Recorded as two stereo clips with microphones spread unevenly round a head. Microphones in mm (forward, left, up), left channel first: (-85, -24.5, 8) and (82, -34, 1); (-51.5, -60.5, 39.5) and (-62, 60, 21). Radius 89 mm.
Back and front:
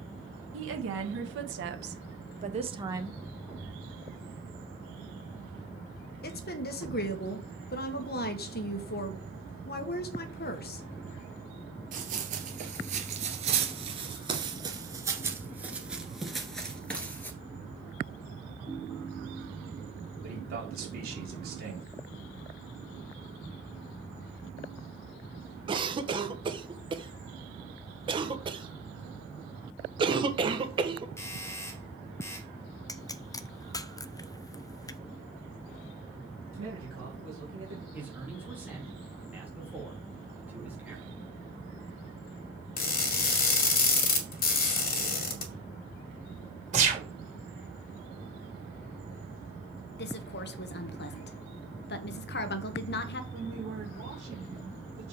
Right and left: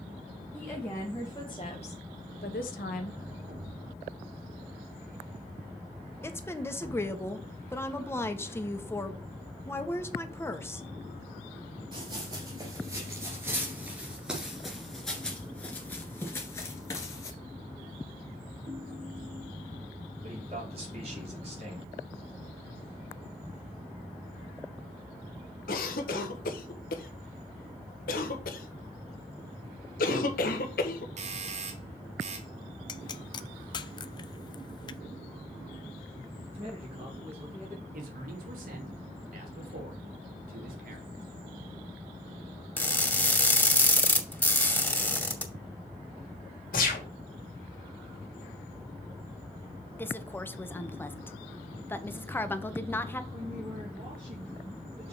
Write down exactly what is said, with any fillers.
He again heard footsteps, but this time... It's been disagreeable, but I'm obliged to you for... Why, where's my purse? But he thought the species extinct. Smedyakov was looking at the, his earnings were sent, as before, to his parent. This, of course, was unpleasant. But Missus Carbuncle did not have... When we were in Washington,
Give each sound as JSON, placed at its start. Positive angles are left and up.
{"t": 0.5, "sound": "a woman speaking", "azimuth_deg": -5, "distance_m": 2.5}
{"t": 3.5, "sound": "a thud", "azimuth_deg": 80, "distance_m": 4.5}
{"t": 6.2, "sound": "a woman speaking", "azimuth_deg": -155, "distance_m": 1.4}
{"t": 11.9, "sound": "running footsteps", "azimuth_deg": 30, "distance_m": 2.5}
{"t": 18.6, "sound": "a ringtone", "azimuth_deg": 75, "distance_m": 3.0}
{"t": 20.2, "sound": "a man speaking", "azimuth_deg": 40, "distance_m": 4.0}
{"t": 25.7, "sound": "a cough", "azimuth_deg": -65, "distance_m": 1.3}
{"t": 31.2, "sound": "a doorbell", "azimuth_deg": 100, "distance_m": 1.4}
{"t": 32.9, "sound": "a pop", "azimuth_deg": -120, "distance_m": 0.5}
{"t": 36.5, "sound": "a man speaking", "azimuth_deg": 20, "distance_m": 2.5}
{"t": 37.9, "sound": "a man speaking", "azimuth_deg": 80, "distance_m": 2.5}
{"t": 42.8, "sound": "crushing", "azimuth_deg": -155, "distance_m": 2.5}
{"t": 46.7, "sound": "a gunshot", "azimuth_deg": -55, "distance_m": 2.5}
{"t": 50.0, "sound": "a woman speaking", "azimuth_deg": -160, "distance_m": 1.1}
{"t": 53.3, "sound": "a woman speaking", "azimuth_deg": 30, "distance_m": 2.5}